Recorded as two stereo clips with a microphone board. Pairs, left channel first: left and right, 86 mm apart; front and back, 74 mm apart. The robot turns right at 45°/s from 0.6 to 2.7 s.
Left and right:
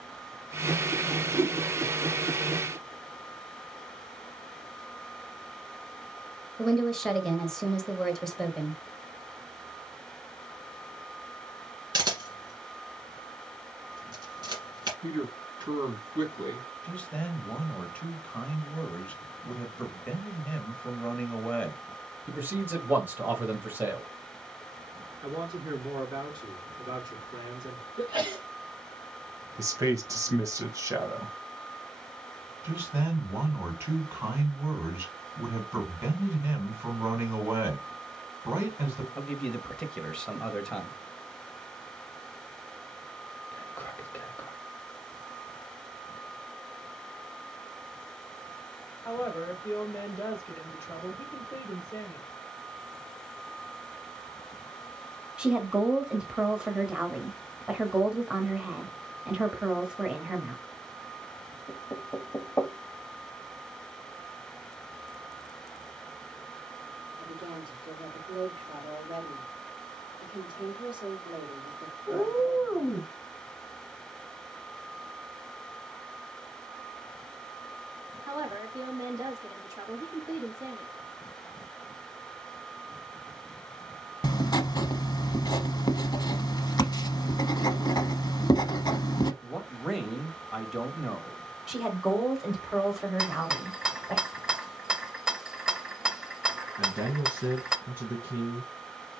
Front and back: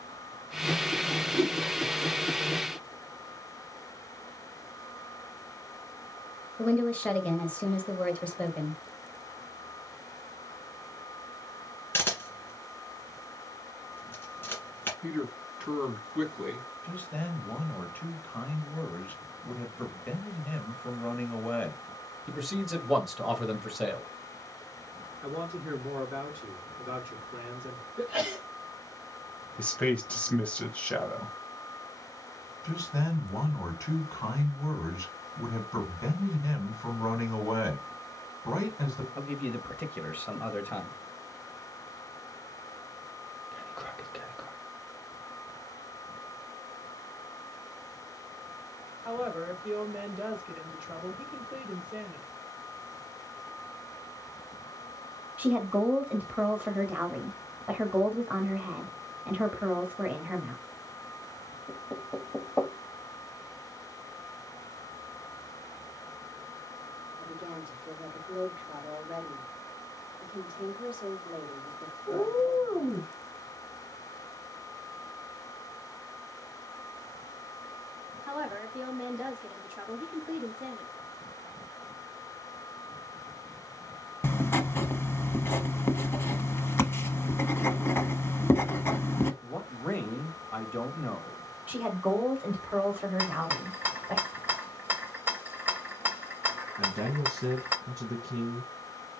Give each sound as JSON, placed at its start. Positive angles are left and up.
{"t": 1.4, "sound": "a whoosh", "azimuth_deg": -150, "distance_m": 0.8}
{"t": 6.6, "sound": "a woman speaking", "azimuth_deg": 15, "distance_m": 1.1}
{"t": 11.9, "sound": "a camera shutter", "azimuth_deg": -60, "distance_m": 1.7}
{"t": 15.0, "sound": "a man speaking", "azimuth_deg": -105, "distance_m": 2.5}
{"t": 16.8, "sound": "a man speaking", "azimuth_deg": 30, "distance_m": 1.0}
{"t": 22.3, "sound": "a man speaking", "azimuth_deg": -95, "distance_m": 1.4}
{"t": 25.2, "sound": "a man speaking", "azimuth_deg": -120, "distance_m": 3.0}
{"t": 28.0, "sound": "a sneeze", "azimuth_deg": -110, "distance_m": 3.5}
{"t": 29.6, "sound": "a man speaking", "azimuth_deg": -65, "distance_m": 1.4}
{"t": 32.6, "sound": "a man speaking", "azimuth_deg": -35, "distance_m": 3.0}
{"t": 39.1, "sound": "a man speaking", "azimuth_deg": 20, "distance_m": 0.9}
{"t": 43.5, "sound": "whispering", "azimuth_deg": 75, "distance_m": 1.0}
{"t": 49.0, "sound": "a woman speaking", "azimuth_deg": 120, "distance_m": 1.2}
{"t": 55.4, "sound": "a woman speaking", "azimuth_deg": -155, "distance_m": 0.9}
{"t": 61.7, "sound": "knocking", "azimuth_deg": 70, "distance_m": 0.6}
{"t": 67.2, "sound": "a woman speaking", "azimuth_deg": -105, "distance_m": 3.5}
{"t": 72.1, "sound": "a cat meowing", "azimuth_deg": -5, "distance_m": 1.7}
{"t": 78.3, "sound": "a woman speaking", "azimuth_deg": -120, "distance_m": 2.5}
{"t": 84.2, "sound": "writing", "azimuth_deg": 55, "distance_m": 0.6}
{"t": 89.4, "sound": "a man speaking", "azimuth_deg": -5, "distance_m": 1.3}
{"t": 91.7, "sound": "a woman speaking", "azimuth_deg": -170, "distance_m": 1.5}
{"t": 93.2, "sound": "a rattle", "azimuth_deg": -160, "distance_m": 0.7}
{"t": 96.8, "sound": "a man speaking", "azimuth_deg": -155, "distance_m": 2.5}